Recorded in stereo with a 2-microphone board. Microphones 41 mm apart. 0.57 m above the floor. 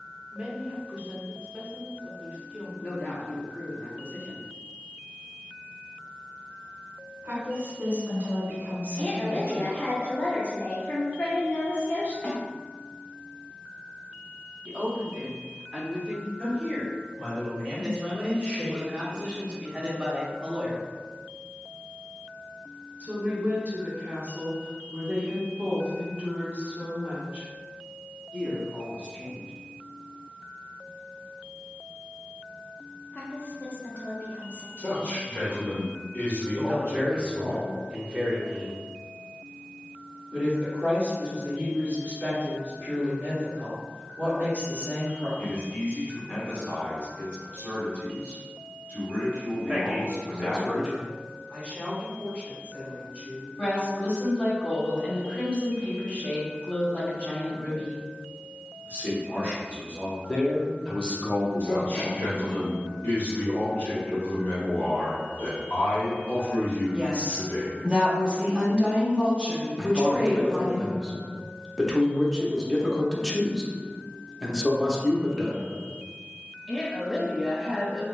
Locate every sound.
0.3 s a woman speaking: 25° right (ahead or behind), 0.9 m
2.8 s a man speaking: 40° left (ahead or behind), 0.8 m
7.2 s a woman speaking: 60° right (ahead or behind), 1.5 m
9.0 s a woman speaking: 45° left (ahead or behind), 0.9 m
12.2 s a snare drum: 50° left (ahead or behind), 1.2 m
14.7 s a woman speaking: 25° right (ahead or behind), 0.8 m
16.4 s a man speaking: 20° left (ahead or behind), 1.6 m
17.8 s a man speaking: 15° right (ahead or behind), 1.0 m
23.0 s a woman speaking: 30° right (ahead or behind), 1.2 m
28.3 s a man speaking: 30° left (ahead or behind), 0.8 m
33.1 s a woman speaking: 45° left (ahead or behind), 0.8 m
34.8 s a man speaking: 35° left (ahead or behind), 1.4 m
36.5 s a man speaking: 20° right (ahead or behind), 1.0 m
40.3 s a woman speaking: 40° left (ahead or behind), 1.7 m
45.4 s a man speaking: 55° left (ahead or behind), 1.7 m
49.7 s a man speaking: 15° right (ahead or behind), 1.1 m
51.5 s a woman speaking: 40° left (ahead or behind), 1.3 m
53.6 s a woman speaking: 35° left (ahead or behind), 1.3 m
58.8 s a man speaking: 25° right (ahead or behind), 1.0 m
60.3 s a man speaking: 25° left (ahead or behind), 0.8 m
61.6 s a man speaking: 65° left (ahead or behind), 1.9 m
66.9 s a woman speaking: 20° right (ahead or behind), 1.1 m
69.8 s a man speaking: 5° left (ahead or behind), 0.6 m
76.7 s a woman speaking: centre (ahead or behind), 1.1 m